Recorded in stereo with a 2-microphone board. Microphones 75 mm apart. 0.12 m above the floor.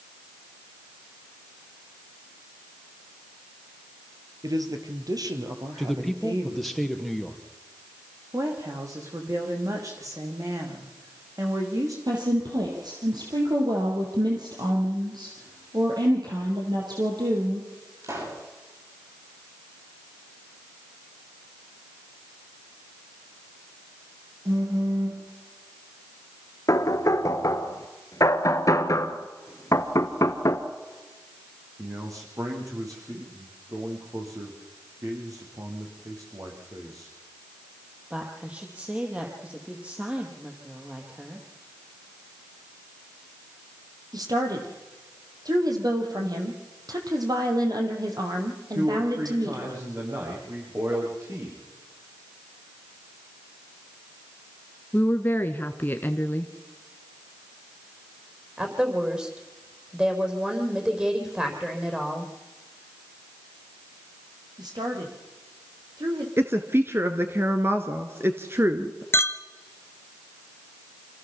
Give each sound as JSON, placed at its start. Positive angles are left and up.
{"t": 4.4, "sound": "a man speaking", "side_deg": -55, "distance_m": 3.0}
{"t": 5.8, "sound": "a man speaking", "side_deg": 0, "distance_m": 3.0}
{"t": 8.3, "sound": "a woman speaking", "side_deg": -50, "distance_m": 6.5}
{"t": 12.1, "sound": "a woman speaking", "side_deg": -70, "distance_m": 4.5}
{"t": 18.0, "sound": "a pop", "side_deg": -45, "distance_m": 9.5}
{"t": 24.4, "sound": "a phone buzzing", "side_deg": -55, "distance_m": 6.5}
{"t": 26.7, "sound": "knocking", "side_deg": 50, "distance_m": 1.4}
{"t": 31.8, "sound": "a man speaking", "side_deg": -50, "distance_m": 7.0}
{"t": 38.1, "sound": "a woman speaking", "side_deg": -15, "distance_m": 4.5}
{"t": 44.1, "sound": "a woman speaking", "side_deg": -60, "distance_m": 5.0}
{"t": 48.8, "sound": "a man speaking", "side_deg": -45, "distance_m": 9.5}
{"t": 54.9, "sound": "a woman speaking", "side_deg": 25, "distance_m": 1.2}
{"t": 58.6, "sound": "a woman speaking", "side_deg": -15, "distance_m": 5.5}
{"t": 64.6, "sound": "a woman speaking", "side_deg": -70, "distance_m": 6.5}
{"t": 66.4, "sound": "a woman speaking", "side_deg": -35, "distance_m": 1.4}
{"t": 69.1, "sound": "a clink", "side_deg": 35, "distance_m": 1.0}